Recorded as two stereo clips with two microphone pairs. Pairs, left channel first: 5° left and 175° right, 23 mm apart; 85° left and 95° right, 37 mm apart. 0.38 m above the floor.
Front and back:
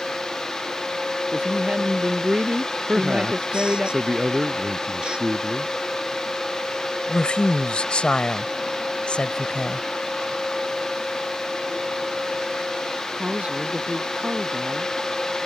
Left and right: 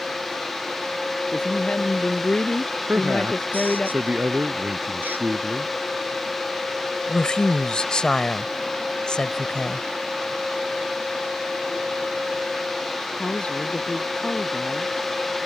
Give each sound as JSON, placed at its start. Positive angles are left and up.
{"t": 1.3, "sound": "a woman speaking", "azimuth_deg": 145}
{"t": 2.9, "sound": "a man speaking", "azimuth_deg": -125}
{"t": 7.1, "sound": "a woman speaking", "azimuth_deg": 25}
{"t": 13.2, "sound": "a woman speaking", "azimuth_deg": 150}